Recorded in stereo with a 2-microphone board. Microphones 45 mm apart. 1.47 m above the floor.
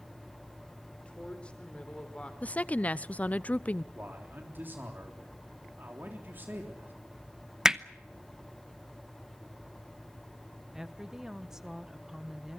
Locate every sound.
0.9 s a woman speaking: 20° left (ahead or behind), 4 m
2.4 s a woman speaking: 30° left (ahead or behind), 0.7 m
4.0 s a man speaking: 45° right (ahead or behind), 3.5 m
7.7 s hammering: 15° right (ahead or behind), 0.9 m
10.7 s a woman speaking: 10° right (ahead or behind), 1.2 m